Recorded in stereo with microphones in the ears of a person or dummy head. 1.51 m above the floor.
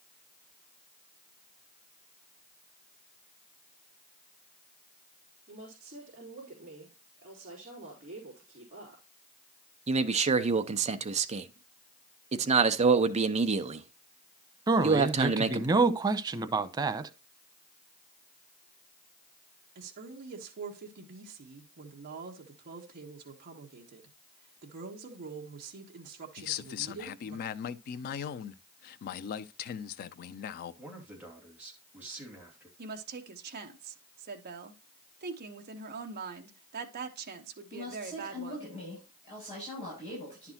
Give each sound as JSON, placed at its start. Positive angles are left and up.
{"t": 5.5, "sound": "a woman speaking", "side_deg": -40, "distance_m": 3.5}
{"t": 9.9, "sound": "a man speaking", "side_deg": -35, "distance_m": 0.7}
{"t": 14.7, "sound": "a man speaking", "side_deg": -20, "distance_m": 0.7}
{"t": 19.8, "sound": "a woman speaking", "side_deg": -50, "distance_m": 1.4}
{"t": 26.4, "sound": "a man speaking", "side_deg": 55, "distance_m": 0.6}
{"t": 30.8, "sound": "a man speaking", "side_deg": -10, "distance_m": 2.5}
{"t": 32.8, "sound": "a woman speaking", "side_deg": -50, "distance_m": 1.2}
{"t": 37.7, "sound": "a woman speaking", "side_deg": 35, "distance_m": 7.0}